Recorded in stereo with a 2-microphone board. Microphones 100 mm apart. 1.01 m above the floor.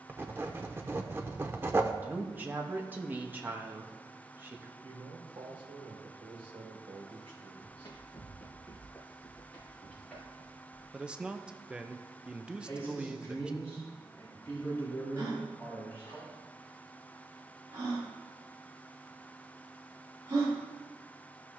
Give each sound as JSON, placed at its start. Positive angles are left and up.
{"t": 0.1, "sound": "writing", "side_deg": -25, "distance_m": 0.7}
{"t": 2.0, "sound": "a woman speaking", "side_deg": -20, "distance_m": 1.2}
{"t": 4.8, "sound": "a man speaking", "side_deg": -60, "distance_m": 2.0}
{"t": 7.6, "sound": "running footsteps", "side_deg": 35, "distance_m": 4.0}
{"t": 10.9, "sound": "a man speaking", "side_deg": -10, "distance_m": 0.6}
{"t": 12.5, "sound": "a man speaking", "side_deg": 20, "distance_m": 4.5}
{"t": 15.2, "sound": "a gasp", "side_deg": -40, "distance_m": 4.0}